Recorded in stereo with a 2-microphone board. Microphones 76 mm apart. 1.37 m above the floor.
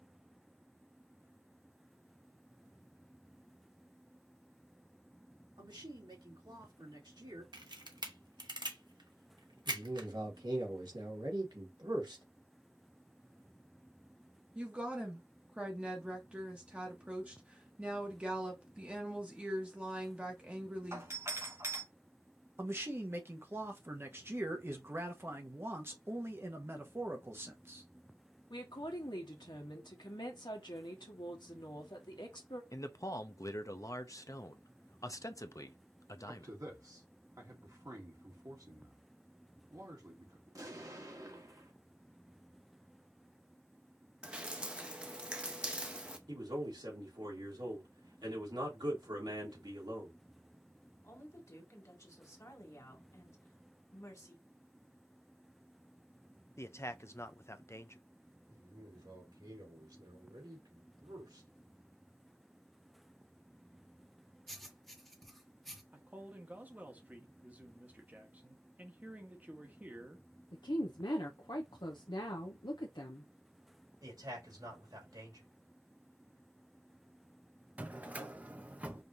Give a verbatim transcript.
A machine making cloth for next year. The human volcano is now ready to burst. You've got him, cried Ned Rector as Tad approached, now at a gallop, the animal's ears lying back angrily. A machine making cloth for next year is gratifying wants only in a metaphorical sense. We accordingly determined to commence our journey towards the north at the expir... In the palm glittered a large stone, ostensibly a diamond. Up to this, I had refrained from forcing them, largely because... He was only seventy-four years old, and it was not good for a man to be alone. Only the Duke and Duchess of Snarleyow and Mercy. The attack is not without danger. The volcano is now ready to burst. I called in Goswell Street, resumed Mister Jackson, and hearing that you were here... The King's men are quite close now. Look at them. The attack is not without danger.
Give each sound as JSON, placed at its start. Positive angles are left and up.
{"t": 5.6, "sound": "a man speaking", "side_deg": -80, "distance_m": 2.5}
{"t": 7.5, "sound": "a camera shutter", "side_deg": -70, "distance_m": 0.8}
{"t": 9.7, "sound": "a man speaking", "side_deg": -70, "distance_m": 1.5}
{"t": 14.6, "sound": "a woman speaking", "side_deg": -15, "distance_m": 1.0}
{"t": 20.9, "sound": "a doorbell", "side_deg": -40, "distance_m": 2.5}
{"t": 22.6, "sound": "a man speaking", "side_deg": -35, "distance_m": 0.9}
{"t": 28.5, "sound": "a woman speaking", "side_deg": 75, "distance_m": 1.4}
{"t": 32.7, "sound": "a man speaking", "side_deg": 45, "distance_m": 0.6}
{"t": 36.3, "sound": "a man speaking", "side_deg": -50, "distance_m": 1.4}
{"t": 40.5, "sound": "an explosion", "side_deg": -50, "distance_m": 1.1}
{"t": 44.2, "sound": "dripping", "side_deg": -15, "distance_m": 0.8}
{"t": 46.3, "sound": "a man speaking", "side_deg": -70, "distance_m": 2.5}
{"t": 51.0, "sound": "a woman speaking", "side_deg": 45, "distance_m": 1.9}
{"t": 56.6, "sound": "a man speaking", "side_deg": 35, "distance_m": 0.5}
{"t": 58.5, "sound": "a man speaking", "side_deg": -70, "distance_m": 3.0}
{"t": 64.5, "sound": "writing", "side_deg": 5, "distance_m": 0.9}
{"t": 65.9, "sound": "a man speaking", "side_deg": -20, "distance_m": 1.1}
{"t": 70.5, "sound": "a woman speaking", "side_deg": 75, "distance_m": 0.6}
{"t": 74.0, "sound": "a man speaking", "side_deg": -65, "distance_m": 3.0}
{"t": 77.8, "sound": "a drawer", "side_deg": -20, "distance_m": 0.5}